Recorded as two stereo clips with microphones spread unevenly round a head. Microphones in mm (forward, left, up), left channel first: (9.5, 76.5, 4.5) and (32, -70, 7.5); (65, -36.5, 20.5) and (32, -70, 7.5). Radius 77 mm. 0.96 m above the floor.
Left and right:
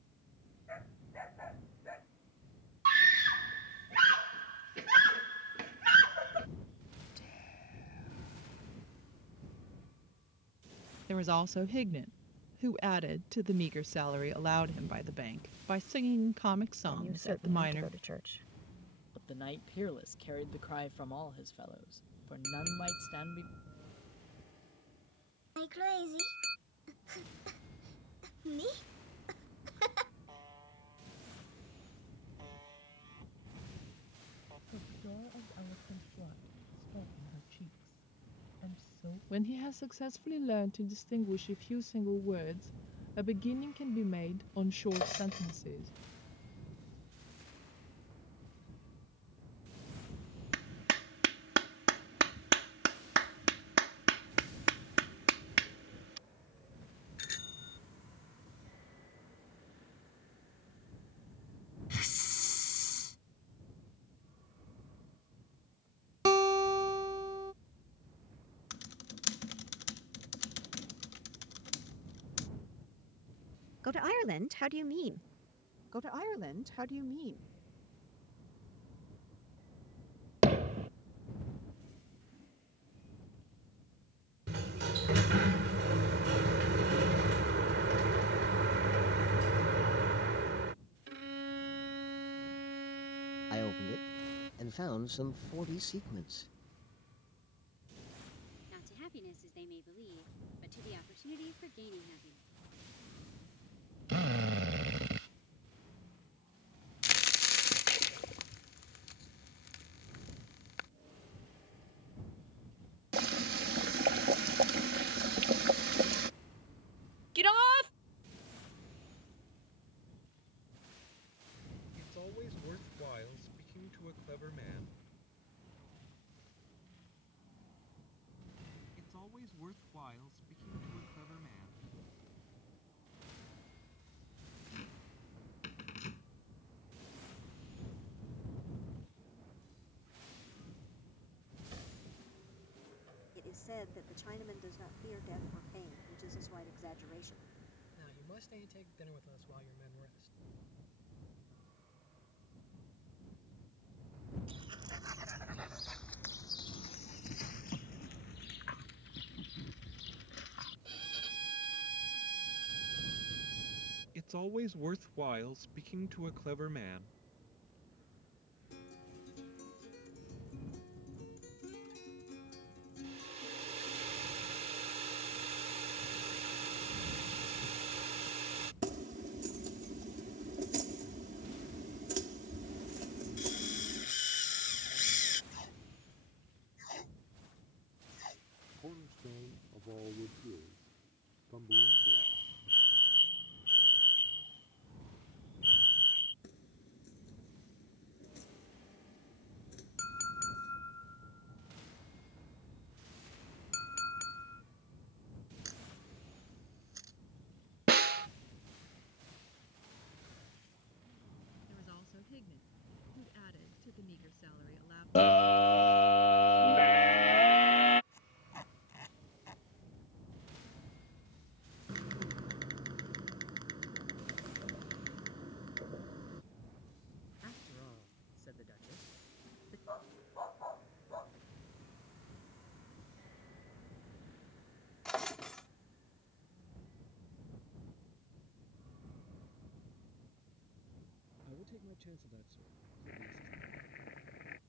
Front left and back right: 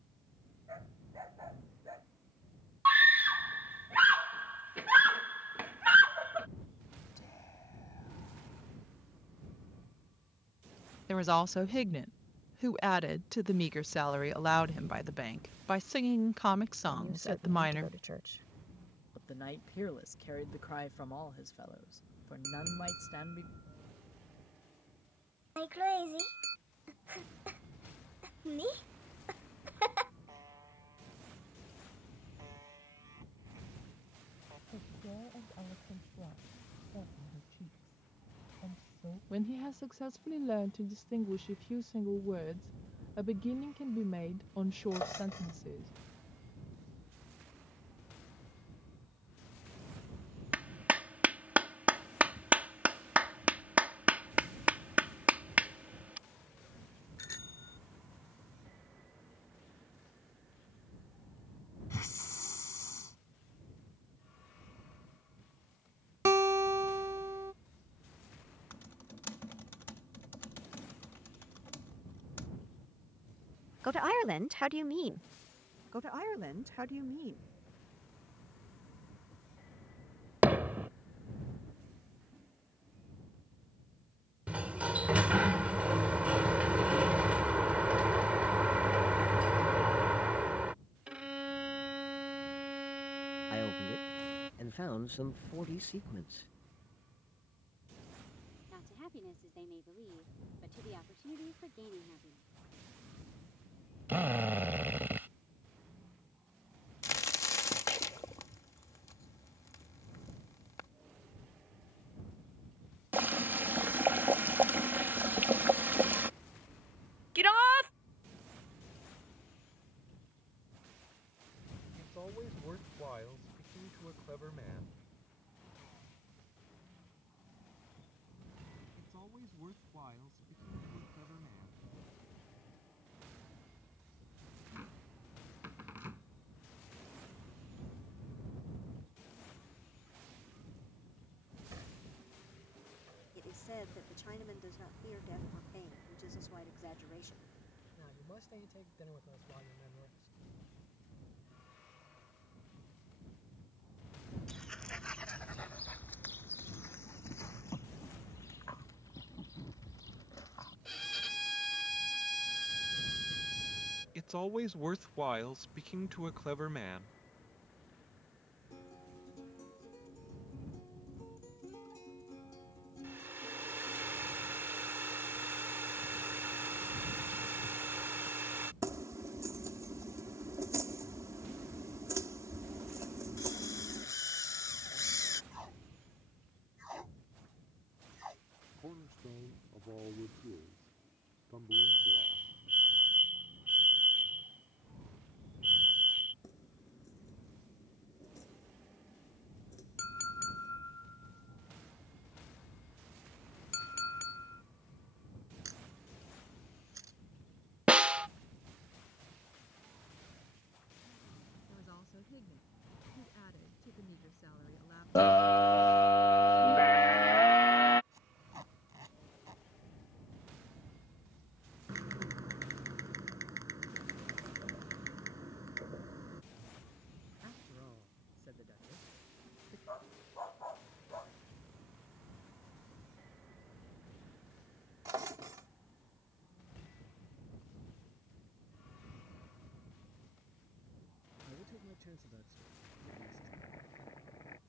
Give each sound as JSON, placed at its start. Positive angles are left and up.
{"t": 0.7, "sound": "a dog barking", "azimuth_deg": 180}
{"t": 2.9, "sound": "a scream", "azimuth_deg": -105}
{"t": 7.2, "sound": "whispering", "azimuth_deg": 70}
{"t": 11.1, "sound": "a woman speaking", "azimuth_deg": -50}
{"t": 16.9, "sound": "a woman speaking", "azimuth_deg": -160}
{"t": 19.1, "sound": "a man speaking", "azimuth_deg": 45}
{"t": 22.4, "sound": "a clink", "azimuth_deg": -165}
{"t": 25.6, "sound": "laughter", "azimuth_deg": -85}
{"t": 30.3, "sound": "a buzzer", "azimuth_deg": -145}
{"t": 34.7, "sound": "a woman speaking", "azimuth_deg": 80}
{"t": 39.3, "sound": "a woman speaking", "azimuth_deg": 140}
{"t": 44.9, "sound": "a drawer", "azimuth_deg": 65}
{"t": 50.5, "sound": "a clap", "azimuth_deg": -75}
{"t": 57.2, "sound": "a bicycle bell", "azimuth_deg": 70}
{"t": 61.9, "sound": "a hiss", "azimuth_deg": 85}
{"t": 66.2, "sound": "a guitar", "azimuth_deg": -135}
{"t": 68.7, "sound": "typing on a keyboard", "azimuth_deg": 110}
{"t": 73.8, "sound": "a woman speaking", "azimuth_deg": -85}
{"t": 75.9, "sound": "a woman speaking", "azimuth_deg": -150}
{"t": 80.4, "sound": "hammering", "azimuth_deg": -80}
{"t": 84.5, "sound": "a sliding door", "azimuth_deg": -70}
{"t": 91.1, "sound": "a violin", "azimuth_deg": -70}
{"t": 93.5, "sound": "a man speaking", "azimuth_deg": 80}
{"t": 98.7, "sound": "a woman speaking", "azimuth_deg": 125}
{"t": 104.1, "sound": "a drill", "azimuth_deg": -90}
{"t": 107.0, "sound": "a crack", "azimuth_deg": 80}
{"t": 113.1, "sound": "boiling", "azimuth_deg": -100}
{"t": 117.3, "sound": "a shout", "azimuth_deg": -130}
{"t": 122.0, "sound": "a man speaking", "azimuth_deg": 130}
{"t": 129.0, "sound": "a man speaking", "azimuth_deg": -170}
{"t": 134.7, "sound": "a cupboard door", "azimuth_deg": 150}
{"t": 141.7, "sound": "a sliding door", "azimuth_deg": -145}
{"t": 143.3, "sound": "a woman speaking", "azimuth_deg": 30}
{"t": 148.0, "sound": "a man speaking", "azimuth_deg": 75}
{"t": 154.5, "sound": "footsteps", "azimuth_deg": -30}
{"t": 160.8, "sound": "a violin", "azimuth_deg": -60}
{"t": 164.2, "sound": "a man speaking", "azimuth_deg": -70}
{"t": 168.7, "sound": "a guitar", "azimuth_deg": 90}
{"t": 173.0, "sound": "a hair dryer", "azimuth_deg": -100}
{"t": 178.8, "sound": "keys jangling", "azimuth_deg": -125}
{"t": 183.4, "sound": "a drill", "azimuth_deg": 65}
{"t": 185.5, "sound": "tape being pulled", "azimuth_deg": 140}
{"t": 188.8, "sound": "a man speaking", "azimuth_deg": -145}
{"t": 191.7, "sound": "a fire alarm", "azimuth_deg": 170}
{"t": 196.4, "sound": "keys jangling", "azimuth_deg": 85}
{"t": 200.0, "sound": "a clink", "azimuth_deg": 30}
{"t": 205.7, "sound": "a camera shutter", "azimuth_deg": -150}
{"t": 207.9, "sound": "a snare drum", "azimuth_deg": -75}
{"t": 211.7, "sound": "a woman speaking", "azimuth_deg": 65}
{"t": 215.2, "sound": "a scream", "azimuth_deg": 65}
{"t": 218.1, "sound": "tape being pulled", "azimuth_deg": 175}
{"t": 221.9, "sound": "typing on a keyboard", "azimuth_deg": -145}
{"t": 227.4, "sound": "a man speaking", "azimuth_deg": 170}
{"t": 229.9, "sound": "a dog barking", "azimuth_deg": 35}
{"t": 235.1, "sound": "a drawer", "azimuth_deg": -175}
{"t": 241.4, "sound": "a man speaking", "azimuth_deg": -135}
{"t": 243.1, "sound": "chopping", "azimuth_deg": 80}